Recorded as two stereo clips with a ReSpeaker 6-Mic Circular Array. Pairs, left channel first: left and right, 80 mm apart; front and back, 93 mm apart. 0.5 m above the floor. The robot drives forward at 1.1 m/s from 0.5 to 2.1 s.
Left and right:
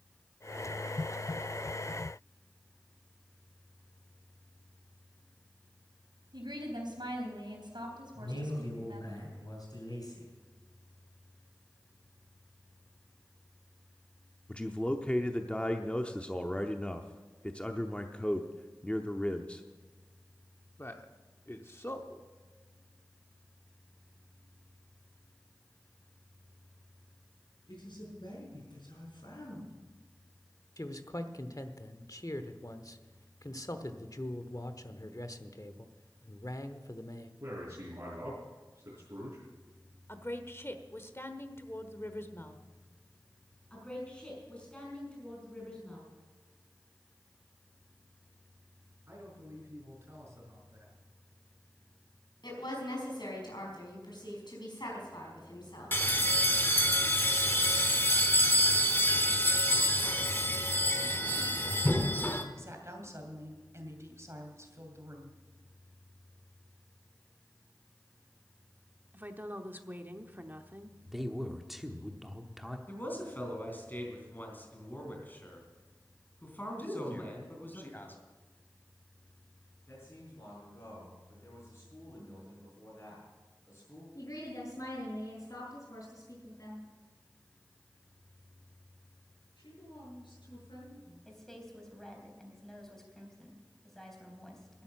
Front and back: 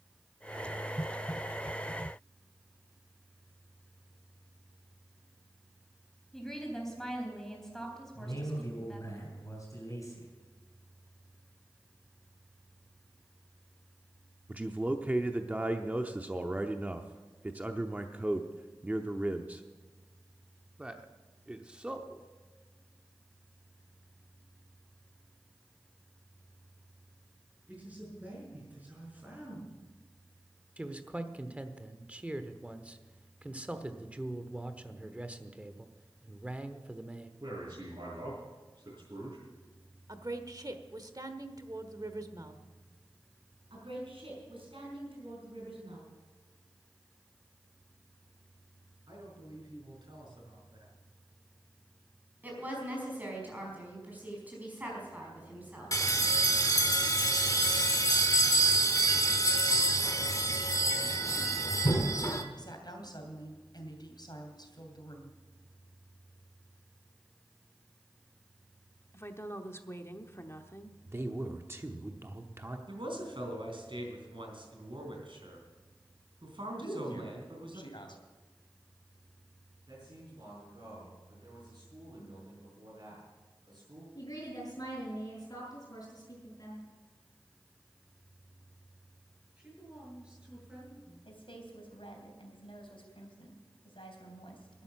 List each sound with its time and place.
6.3 s a woman speaking: 85° right, 4 m
8.2 s a man speaking: 55° left, 6.5 m
14.5 s a man speaking: 135° left, 0.7 m
20.8 s a man speaking: 110° left, 0.8 m
27.7 s a man speaking: 105° left, 6 m
30.8 s a man speaking: 110° left, 1.0 m
37.4 s a man speaking: 140° right, 5 m
40.1 s a woman speaking: 140° left, 1.2 m
43.7 s a woman speaking: 165° left, 5.5 m
49.1 s a man speaking: 145° right, 5 m
52.4 s a woman speaking: 110° left, 5 m
55.9 s a bell: 35° left, 1.2 m
62.5 s a woman speaking: 40° right, 2.5 m
69.1 s a woman speaking: 40° right, 1.0 m
71.1 s a man speaking: 175° right, 1.1 m
72.9 s a man speaking: 155° left, 3.5 m
76.8 s a man speaking: 25° left, 2.5 m
79.9 s a man speaking: 145° left, 6 m
84.2 s a woman speaking: 55° left, 5.5 m
89.6 s a woman speaking: 100° left, 7.5 m
91.2 s a woman speaking: 5° left, 3.5 m